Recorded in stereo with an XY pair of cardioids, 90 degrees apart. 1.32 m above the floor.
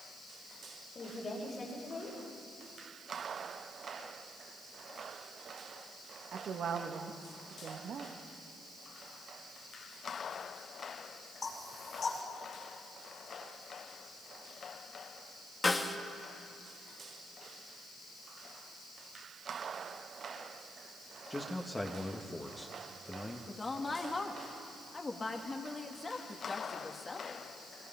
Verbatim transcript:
Will you forget your sentence, please? After a while, the dance began to melt. Just outside one of the forts, the night... With all my heart, I will buy Pemberley itself if Darcy will sell it.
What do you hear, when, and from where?
0.9 s a woman speaking: 45° left, 5 m
6.3 s a woman speaking: 65° right, 1.6 m
11.4 s knocking: 45° left, 5.5 m
15.6 s a snare drum: 25° left, 1.4 m
21.3 s a man speaking: 15° left, 1.6 m
23.5 s a woman speaking: 30° left, 2 m